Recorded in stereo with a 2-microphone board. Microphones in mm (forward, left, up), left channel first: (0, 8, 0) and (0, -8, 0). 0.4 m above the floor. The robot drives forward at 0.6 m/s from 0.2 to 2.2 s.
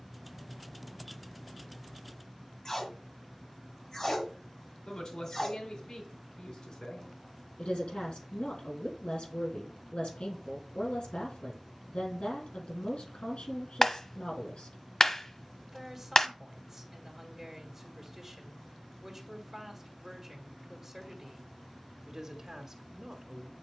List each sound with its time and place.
2.6 s tape being pulled: 35° left (ahead or behind), 1.5 m
4.9 s a woman speaking: 50° left (ahead or behind), 3 m
7.6 s a woman speaking: 80° left, 4.5 m
13.8 s a clap: 20° left (ahead or behind), 0.6 m
15.6 s a woman speaking: 15° right (ahead or behind), 1.7 m
22.1 s a woman speaking: 25° right (ahead or behind), 1.3 m